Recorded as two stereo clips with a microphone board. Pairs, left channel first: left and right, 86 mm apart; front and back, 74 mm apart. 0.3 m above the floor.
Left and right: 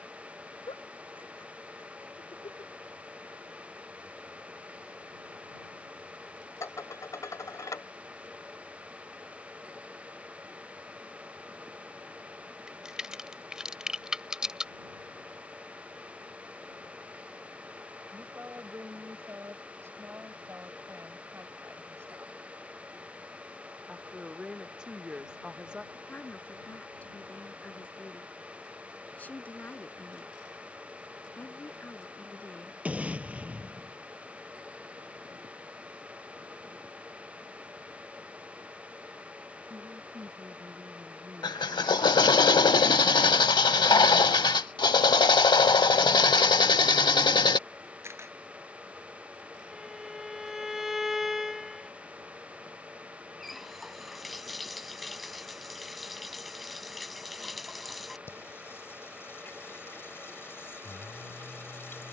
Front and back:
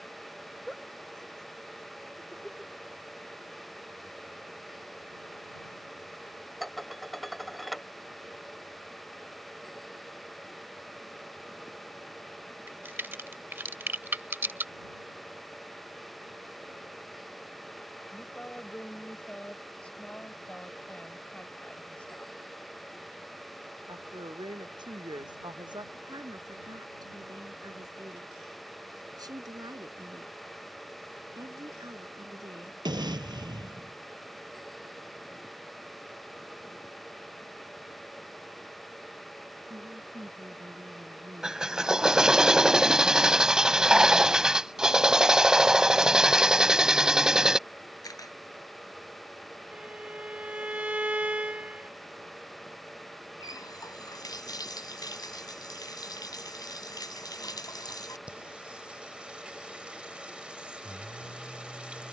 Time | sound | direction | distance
0.7 | a giggle | 85° left | ?
6.6 | dishes clattering | 90° left | ?
12.7 | a crack | 165° right | ?
18.1 | a woman speaking | 60° right | ?
23.9 | a woman speaking | 170° right | ?
25.9 | a woman speaking | 160° left | ?
32.9 | an explosion | 165° right | ?
39.7 | a woman speaking | 140° right | ?
41.4 | a drill | 100° left | ?
48.0 | a camera shutter | 35° right | ?
49.7 | a violin | 170° right | ?
53.4 | a running tap | straight ahead | ?
58.3 | singing | 120° left | ?